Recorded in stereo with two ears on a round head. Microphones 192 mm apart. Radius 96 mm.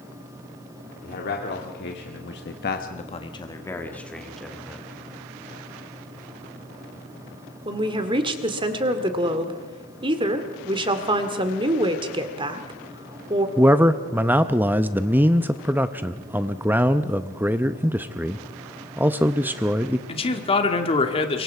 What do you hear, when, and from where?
1.0 s a man speaking: 45° left (ahead or behind), 2.5 m; by 4.9 s 5° right (ahead or behind), 3 m
7.7 s a woman speaking: 25° right (ahead or behind), 1.9 m
13.6 s a man speaking: 10° right (ahead or behind), 0.5 m
20.1 s a man speaking: 25° left (ahead or behind), 2 m